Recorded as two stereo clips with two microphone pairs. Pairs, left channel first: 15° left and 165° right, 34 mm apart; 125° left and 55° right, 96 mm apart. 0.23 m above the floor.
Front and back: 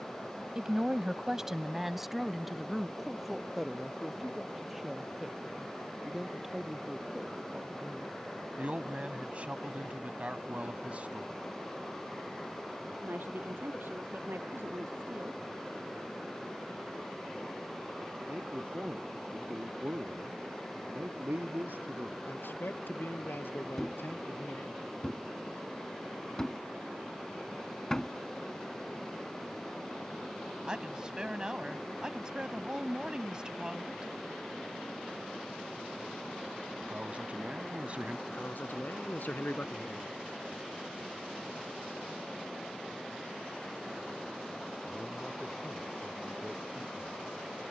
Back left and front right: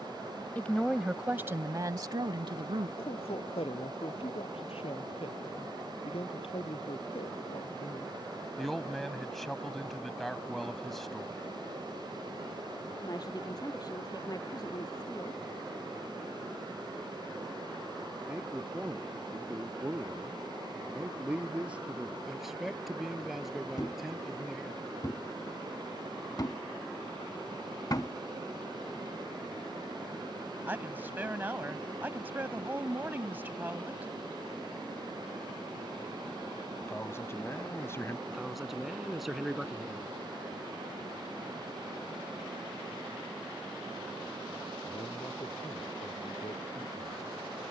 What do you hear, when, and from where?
0.6 s a woman speaking: 165° left; by 2.9 s 75° right
3.0 s a man speaking: 110° left
8.6 s a man speaking: 150° right
13.0 s a woman speaking: 175° left
18.3 s a man speaking: 135° right
22.3 s a man speaking: 35° left
23.8 s a thud: 85° left
30.7 s a woman speaking: 115° right
36.8 s a man speaking: 170° left
38.3 s a man speaking: 35° left
44.9 s a man speaking: 100° left